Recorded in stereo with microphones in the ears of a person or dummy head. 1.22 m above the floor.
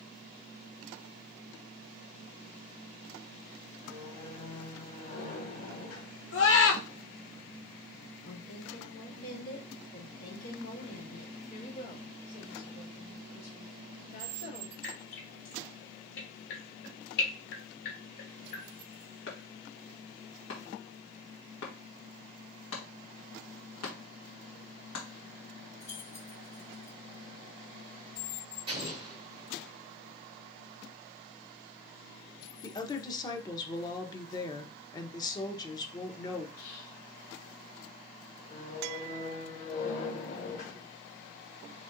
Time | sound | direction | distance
3.8 | a squeak | 75° left (ahead or behind) | 2 m
6.3 | a scream | 75° left (ahead or behind) | 1.1 m
8.2 | a woman speaking | 75° left (ahead or behind) | 3.5 m
11.5 | a woman speaking | 55° left (ahead or behind) | 3.5 m
14.8 | dripping | 75° left (ahead or behind) | 2.5 m
19.3 | chopping | 75° left (ahead or behind) | 1.6 m
25.8 | keys jangling | 20° left (ahead or behind) | 2 m
28.7 | an explosion | 30° right (ahead or behind) | 1.7 m
32.6 | a woman speaking | 30° left (ahead or behind) | 0.9 m
36.6 | whispering | 75° left (ahead or behind) | 3.5 m
38.5 | a squeak | 45° left (ahead or behind) | 1.4 m